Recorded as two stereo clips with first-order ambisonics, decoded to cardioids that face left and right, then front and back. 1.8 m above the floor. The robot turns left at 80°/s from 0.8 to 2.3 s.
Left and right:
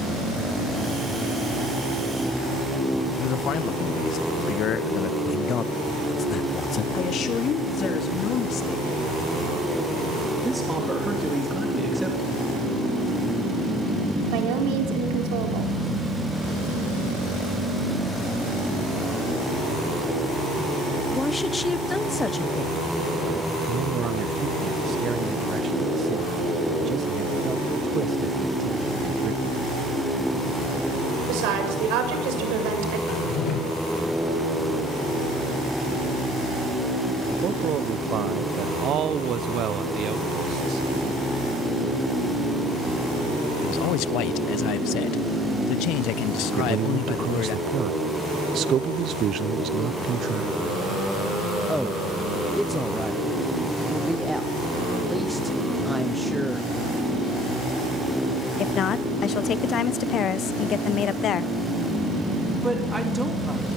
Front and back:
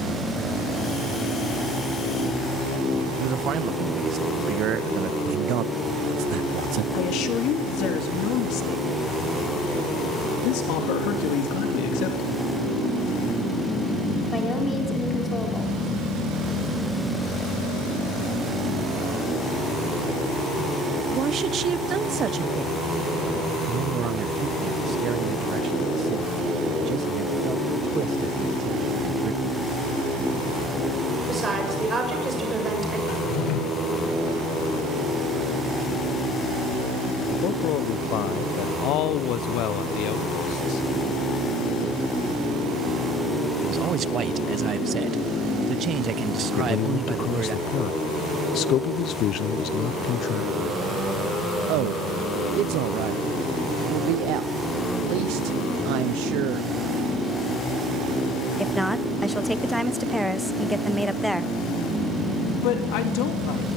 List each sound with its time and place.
3.2 s a man speaking: 135° left, 1.2 m
5.2 s a man speaking: 150° left, 0.9 m
6.9 s a woman speaking: 40° left, 3 m
10.4 s a man speaking: 10° right, 3.5 m
14.3 s a woman speaking: 75° right, 4.5 m
21.1 s a woman speaking: 160° left, 0.7 m
23.7 s a man speaking: 140° right, 0.9 m
31.3 s a woman speaking: 105° right, 7.5 m
33.1 s a drawer: 40° left, 3.5 m
37.4 s a man speaking: 40° right, 0.5 m
43.6 s a man speaking: 120° left, 1.1 m
46.6 s a man speaking: 40° right, 0.8 m
51.7 s a man speaking: straight behind, 0.7 m
58.6 s a woman speaking: 95° left, 0.7 m
62.6 s a woman speaking: 10° right, 2.5 m